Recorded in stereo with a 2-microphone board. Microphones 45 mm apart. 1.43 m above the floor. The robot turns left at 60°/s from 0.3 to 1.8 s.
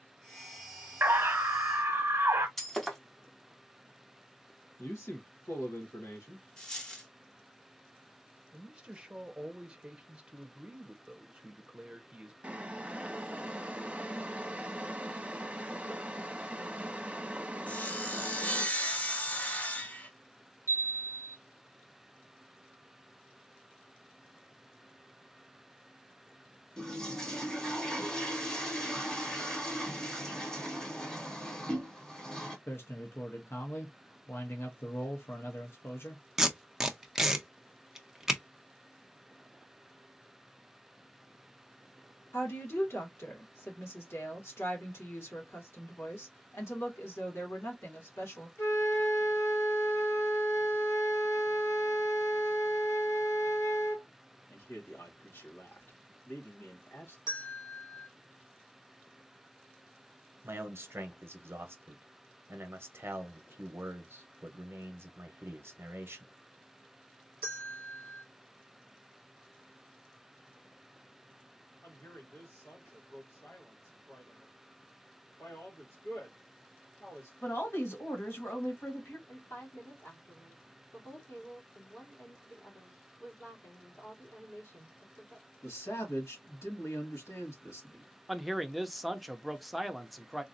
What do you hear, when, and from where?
1.0 s a scream: 55° right, 0.7 m; by 2.5 s 105° right, 0.7 m
2.6 s breaking glass: 5° left (ahead or behind), 1.3 m
4.8 s a man speaking: 85° left, 0.9 m
6.6 s a dropped coin: 15° left (ahead or behind), 1.3 m
8.5 s a man speaking: 15° right (ahead or behind), 0.8 m
12.4 s boiling: 25° right (ahead or behind), 1.0 m
17.7 s sawing: 35° left (ahead or behind), 0.7 m
20.7 s a chime: 65° left (ahead or behind), 1.6 m
26.8 s a toilet flushing: 15° left (ahead or behind), 1.6 m
32.7 s a man speaking: 60° left (ahead or behind), 0.9 m
36.4 s tape being pulled: 10° right (ahead or behind), 0.6 m
42.3 s a woman speaking: 65° left (ahead or behind), 2 m
48.6 s a flute: 70° left (ahead or behind), 2 m
54.5 s a man speaking: 55° left (ahead or behind), 2 m
57.3 s a bell: 80° left, 2.5 m
60.4 s a man speaking: 60° right (ahead or behind), 0.9 m
67.4 s a bell: 85° left, 3 m
71.8 s a man speaking: 85° left, 3 m
77.4 s a woman speaking: 55° left (ahead or behind), 1.4 m
79.3 s a woman speaking: 75° left (ahead or behind), 2.5 m
85.6 s a man speaking: 80° left, 2.5 m
88.3 s a man speaking: centre (ahead or behind), 0.6 m